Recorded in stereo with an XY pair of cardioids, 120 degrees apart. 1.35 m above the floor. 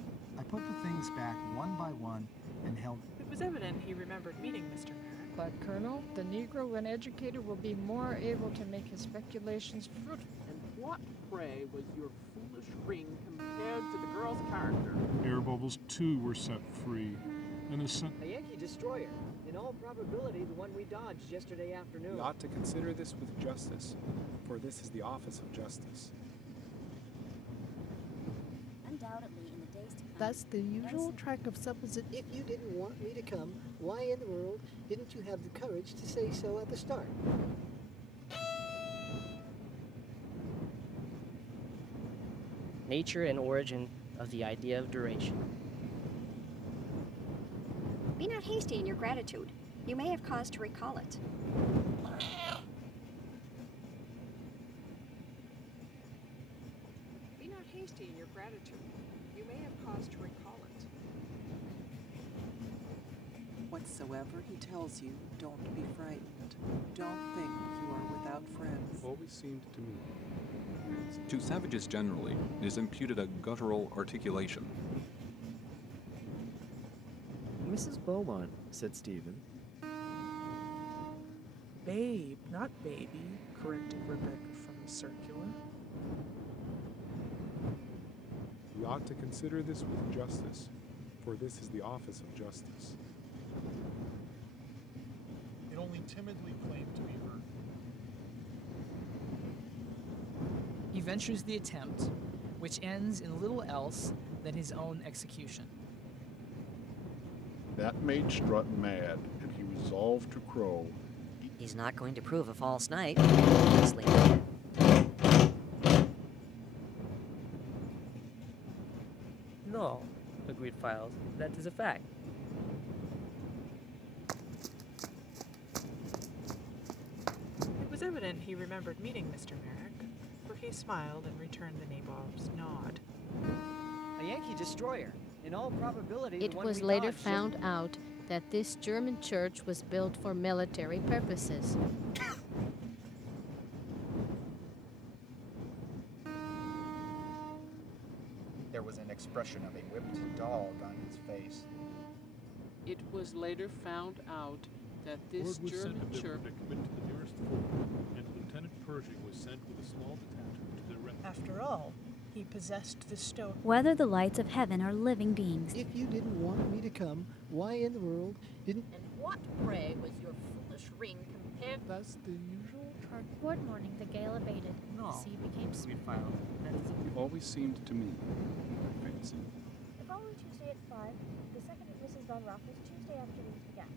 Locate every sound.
0.4 s a man speaking: 10° left
3.2 s a woman speaking: 10° right
5.4 s a woman speaking: 35° right
10.5 s a woman speaking: 35° left
15.2 s a man speaking: 5° left
18.2 s a woman speaking: 30° right
22.1 s a man speaking: 45° right
28.8 s a woman speaking: 35° left
30.2 s a woman speaking: 65° left
32.1 s a man speaking: 25° right
38.3 s a violin: 35° left
42.9 s a man speaking: 35° right
48.2 s a woman speaking: 20° right
52.0 s a cat meowing: 50° right
57.4 s a woman speaking: 5° right
63.7 s a woman speaking: 35° right
68.9 s a man speaking: 10° left
71.3 s a man speaking: 35° left
77.7 s a man speaking: 25° right
81.9 s a woman speaking: 35° right
88.7 s a man speaking: 55° left
95.7 s a man speaking: 70° right
100.9 s a man speaking: 35° right
107.8 s a man speaking: 65° left
111.6 s a man speaking: 30° right
113.2 s a drill: 60° left
119.7 s a man speaking: 15° left
124.3 s running footsteps: 50° right
127.8 s a woman speaking: 15° left
134.2 s a woman speaking: 35° right
136.4 s a woman speaking: 20° left
142.2 s a cough: 10° left
148.7 s a man speaking: 40° right
152.9 s a woman speaking: 30° left
155.4 s a man speaking: 40° left
161.2 s a woman speaking: 15° right
163.6 s a woman speaking: 30° left
165.7 s a man speaking: 35° right
168.9 s a woman speaking: 35° right
171.9 s a woman speaking: 50° right
173.4 s a woman speaking: 60° right
174.9 s a man speaking: 60° right
177.0 s a man speaking: 45° right
180.0 s a woman speaking: 65° right